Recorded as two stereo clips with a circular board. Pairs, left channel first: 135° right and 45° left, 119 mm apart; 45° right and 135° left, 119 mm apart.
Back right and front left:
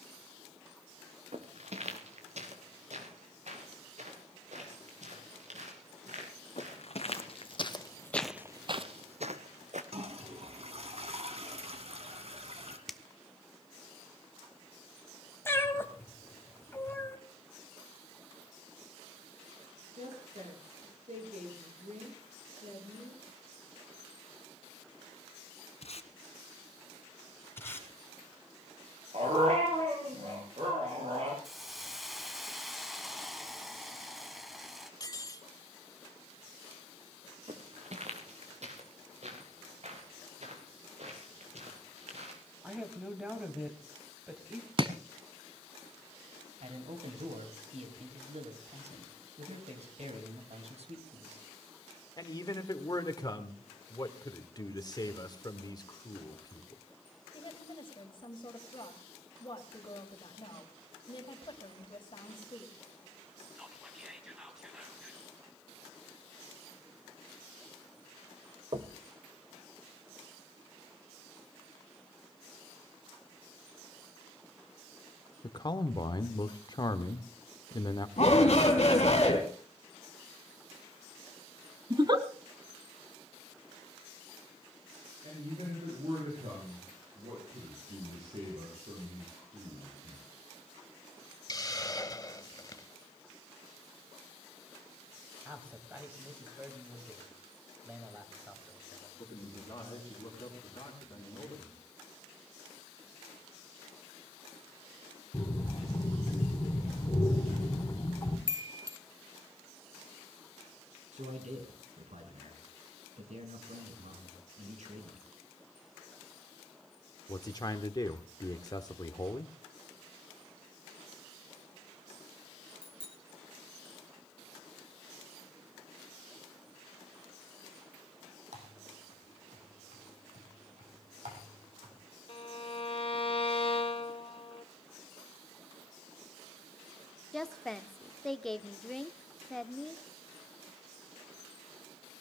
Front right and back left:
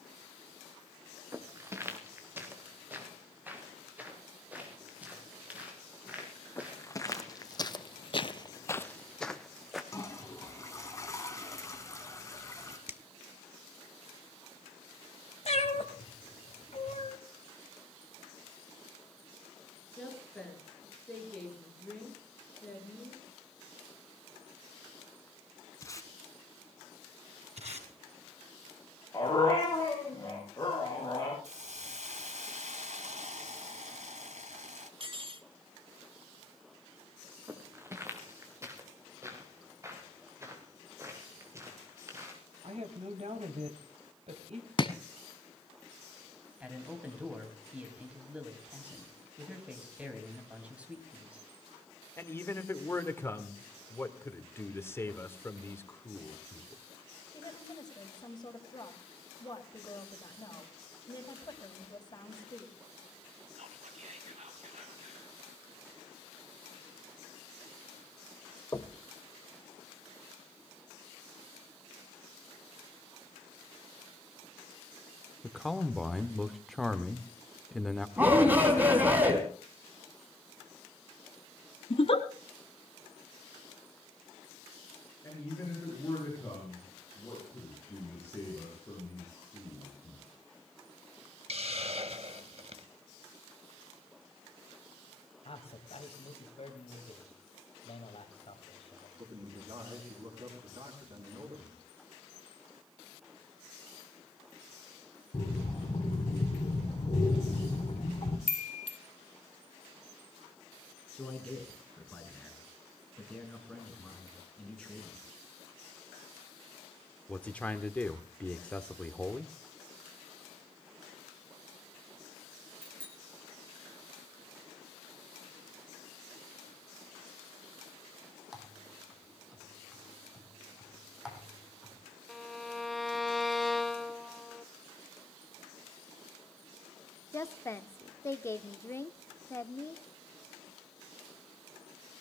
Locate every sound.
1.3 s footsteps: 70° left, 2.5 m; by 7.6 s 55° left, 10.5 m
6.6 s footsteps: 110° right, 2.0 m; by 9.8 s 45° left, 1.6 m
9.9 s a toilet flushing: 20° left, 2.5 m
12.9 s a finger snap: 140° left, 1.0 m
15.4 s a cat meowing: 65° right, 1.6 m
20.0 s a woman speaking: 35° left, 8 m
25.8 s tape being pulled: 110° right, 1.7 m
27.6 s tape being pulled: 155° left, 6 m
29.1 s a dog barking: 15° left, 9.5 m
31.4 s a hiss: 135° left, 1.8 m
35.0 s cutlery clinking: 170° left, 1.3 m
37.5 s footsteps: 65° left, 3 m; by 42.4 s 70° left, 6.5 m
42.6 s a woman speaking: 130° left, 2.5 m
44.8 s chopping: straight ahead, 1.2 m
46.6 s a man speaking: 55° left, 4 m
52.2 s a man speaking: 105° right, 1.6 m
57.3 s a woman speaking: 90° right, 2.5 m
63.5 s whispering: 130° left, 3.5 m
68.7 s knocking: 10° left, 1.0 m
75.4 s a man speaking: 135° right, 0.9 m
78.2 s a shout: 155° right, 4 m
81.9 s a giggle: 10° right, 1.1 m
85.2 s a man speaking: 25° left, 8 m
91.5 s a hiss: 165° left, 0.7 m
95.5 s a man speaking: 30° right, 3 m
99.2 s a man speaking: 165° left, 5.5 m
105.3 s breathing: 80° right, 3 m
108.5 s a chime: 15° right, 1.1 m
111.1 s a man speaking: 35° left, 4.5 m
117.3 s a man speaking: 115° right, 0.8 m
122.8 s a bicycle bell: 175° right, 3.5 m
128.5 s typing on a keyboard: 50° left, 4 m
132.3 s a violin: 135° right, 0.7 m
137.3 s a woman speaking: 55° right, 0.7 m